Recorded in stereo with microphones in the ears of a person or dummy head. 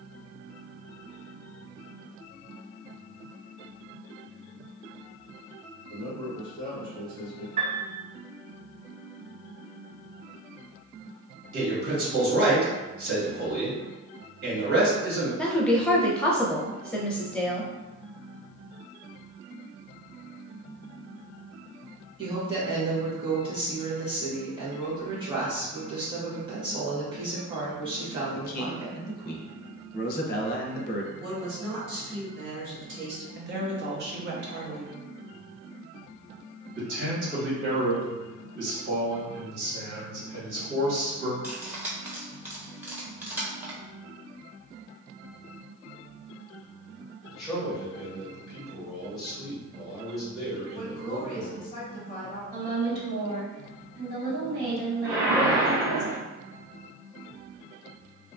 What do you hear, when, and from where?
5.9 s a man speaking: 55° right (ahead or behind), 1.4 m
7.6 s a piano: 35° right (ahead or behind), 0.6 m
11.5 s a man speaking: 50° right (ahead or behind), 1.1 m
15.4 s a woman speaking: 10° left (ahead or behind), 0.5 m
22.2 s a woman speaking: 25° right (ahead or behind), 0.9 m
28.3 s a man speaking: 50° left (ahead or behind), 0.6 m
31.2 s a woman speaking: 55° right (ahead or behind), 1.9 m
33.4 s a woman speaking: 55° right (ahead or behind), 0.7 m
36.8 s a man speaking: 65° right (ahead or behind), 1.8 m
41.4 s cutlery clinking: 5° right (ahead or behind), 0.6 m
47.3 s a man speaking: centre (ahead or behind), 1.2 m
50.7 s a woman speaking: 40° left (ahead or behind), 0.9 m
52.5 s a woman speaking: 55° right (ahead or behind), 1.2 m
55.0 s a whoosh: 10° right (ahead or behind), 0.6 m